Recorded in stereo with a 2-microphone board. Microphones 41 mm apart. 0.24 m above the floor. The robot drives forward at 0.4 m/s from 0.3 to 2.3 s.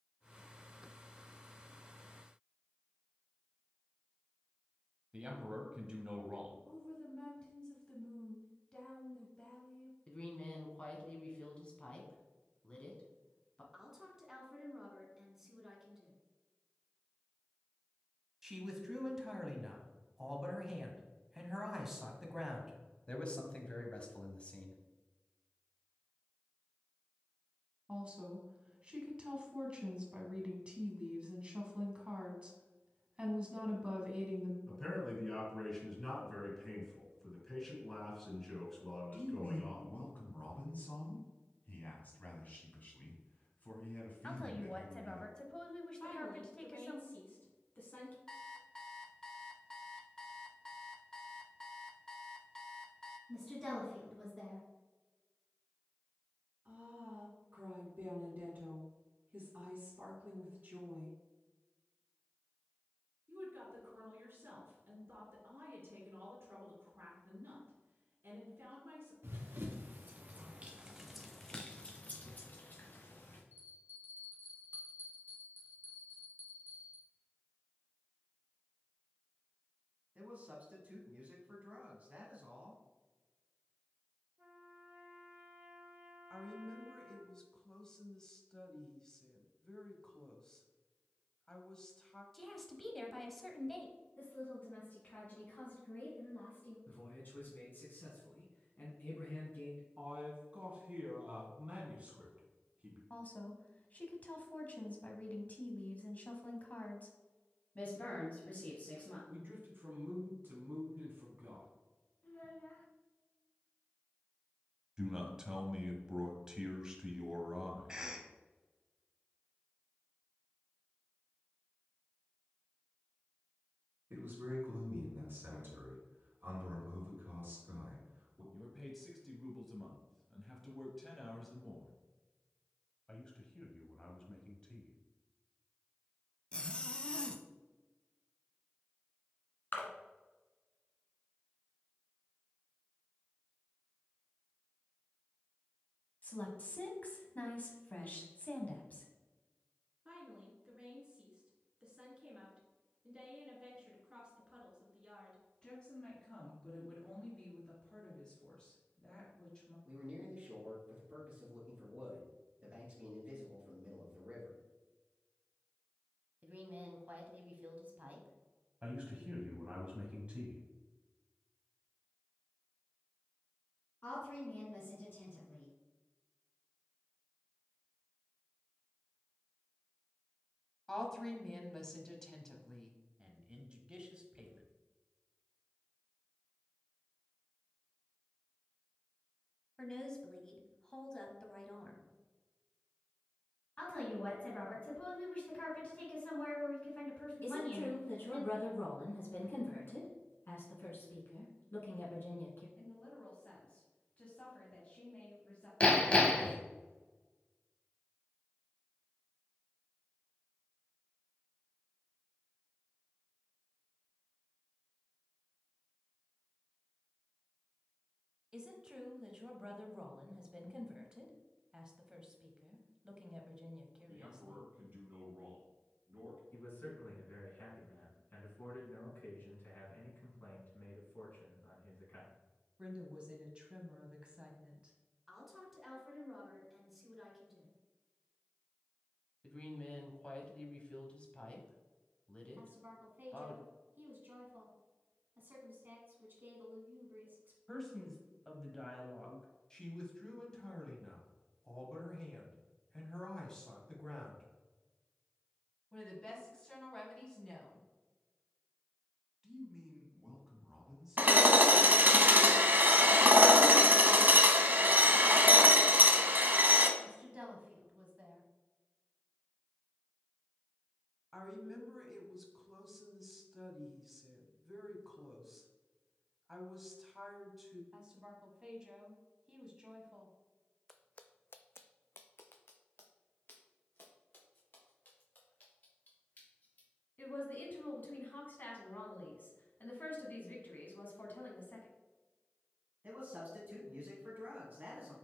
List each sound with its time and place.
5.1 s a man speaking: 25° right (ahead or behind), 1.0 m
6.7 s a woman speaking: 25° left (ahead or behind), 1.2 m
10.1 s a woman speaking: 25° left (ahead or behind), 1.6 m
13.7 s a woman speaking: 10° right (ahead or behind), 1.8 m
18.4 s a man speaking: 5° right (ahead or behind), 1.4 m
23.1 s a man speaking: 30° left (ahead or behind), 1.1 m
27.9 s a woman speaking: 25° right (ahead or behind), 1.4 m
34.7 s a man speaking: 10° left (ahead or behind), 2.5 m
39.1 s a man speaking: 45° left (ahead or behind), 1.7 m
44.2 s a woman speaking: 20° left (ahead or behind), 1.0 m
46.0 s a woman speaking: 50° left (ahead or behind), 2.5 m
48.3 s an alarm clock: 15° left (ahead or behind), 0.7 m
53.3 s a woman speaking: 15° left (ahead or behind), 1.8 m
56.6 s a woman speaking: 40° right (ahead or behind), 3 m
63.3 s a woman speaking: 65° right (ahead or behind), 3 m
69.2 s running footsteps: 65° right (ahead or behind), 1.5 m; by 73.4 s 55° left (ahead or behind), 1.8 m
73.5 s a bell: 50° right (ahead or behind), 1.5 m
80.2 s a man speaking: 35° right (ahead or behind), 1.6 m
84.4 s a trumpet: 35° right (ahead or behind), 1.7 m
86.3 s a woman speaking: 20° left (ahead or behind), 1.0 m
92.3 s a woman speaking: 5° left (ahead or behind), 1.0 m
94.2 s a woman speaking: 45° left (ahead or behind), 2.5 m
96.9 s a man speaking: 50° left (ahead or behind), 2.0 m
100.0 s a man speaking: 35° right (ahead or behind), 2.5 m
103.1 s a woman speaking: 40° left (ahead or behind), 1.2 m
107.8 s a woman speaking: 40° left (ahead or behind), 1.6 m
109.3 s a man speaking: 55° right (ahead or behind), 1.7 m
112.2 s a child speaking: 45° left (ahead or behind), 1.3 m
115.0 s a man speaking: 15° right (ahead or behind), 1.0 m
117.9 s a cough: 15° right (ahead or behind), 1.0 m
124.1 s a man speaking: 60° right (ahead or behind), 3 m
128.5 s a man speaking: 5° left (ahead or behind), 1.1 m
133.1 s a man speaking: 20° left (ahead or behind), 1.0 m
136.5 s a zipper: 25° left (ahead or behind), 0.6 m
139.7 s a splash: 50° left (ahead or behind), 1.2 m
146.2 s a woman speaking: 40° left (ahead or behind), 1.4 m
150.1 s a woman speaking: 20° right (ahead or behind), 2.5 m
155.6 s a woman speaking: 20° left (ahead or behind), 2 m
159.8 s a man speaking: 35° right (ahead or behind), 3 m
166.4 s a woman speaking: 40° right (ahead or behind), 1.3 m
168.8 s a man speaking: 30° right (ahead or behind), 1.2 m
174.0 s a woman speaking: 60° left (ahead or behind), 2 m
180.9 s a woman speaking: 15° left (ahead or behind), 1.2 m
183.2 s a man speaking: 20° right (ahead or behind), 1.0 m
189.8 s a woman speaking: 20° left (ahead or behind), 1.2 m
193.8 s a woman speaking: 35° left (ahead or behind), 2.5 m
197.4 s a woman speaking: 65° left (ahead or behind), 2.5 m
202.8 s a woman speaking: 35° left (ahead or behind), 1.6 m
205.8 s hammering: 30° left (ahead or behind), 1.1 m
218.5 s a woman speaking: 15° right (ahead or behind), 1.0 m
224.1 s a man speaking: 50° right (ahead or behind), 2.5 m
226.5 s a man speaking: 55° left (ahead or behind), 2.5 m
232.8 s a woman speaking: 25° right (ahead or behind), 1.4 m
235.3 s a woman speaking: centre (ahead or behind), 2 m
239.4 s a woman speaking: 30° left (ahead or behind), 1.1 m
242.6 s a woman speaking: 50° right (ahead or behind), 1.8 m
247.7 s a man speaking: 5° left (ahead or behind), 1.1 m
249.7 s a man speaking: 15° left (ahead or behind), 1.7 m
255.9 s a woman speaking: 20° left (ahead or behind), 1.9 m
259.4 s a man speaking: 10° right (ahead or behind), 1.8 m
261.2 s hammering: 45° right (ahead or behind), 0.7 m
267.0 s a woman speaking: 35° right (ahead or behind), 1.3 m
271.3 s a woman speaking: centre (ahead or behind), 1.2 m
277.9 s a woman speaking: 20° right (ahead or behind), 1.3 m
280.9 s footsteps: 10° left (ahead or behind), 0.6 m; by 286.9 s 45° left (ahead or behind), 4.5 m
287.2 s a woman speaking: 50° left (ahead or behind), 1.7 m
293.0 s a man speaking: 45° right (ahead or behind), 2.5 m